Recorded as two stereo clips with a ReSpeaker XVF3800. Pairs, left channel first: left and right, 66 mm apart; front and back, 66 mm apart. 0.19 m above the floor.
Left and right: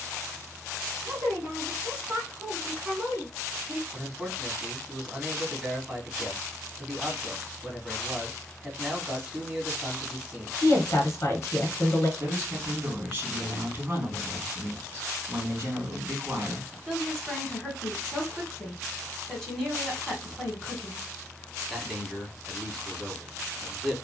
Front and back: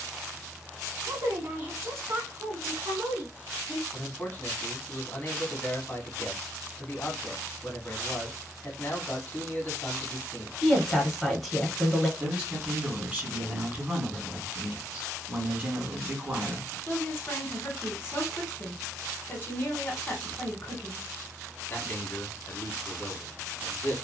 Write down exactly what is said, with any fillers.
But unfortunately, he was unable to verify the gift, so the object, whatever it was, had now got too near the sun to be seen. He had satisfied T S and the lake. Letters kept indoors should be allowed to run a little extra minutes, when they generally require. Sylvia sprang to her feet so quickly that she nearly upset the plate of cookies. That danger, at least, was over. And this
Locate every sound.
1.1 s a woman speaking: 155° right, 1.9 m
3.9 s a man speaking: 25° right, 1.1 m
10.6 s a woman speaking: 85° left, 1.6 m
12.2 s a man speaking: 125° right, 1.9 m
16.9 s a woman speaking: 10° left, 1.6 m
21.7 s a man speaking: straight ahead, 1.3 m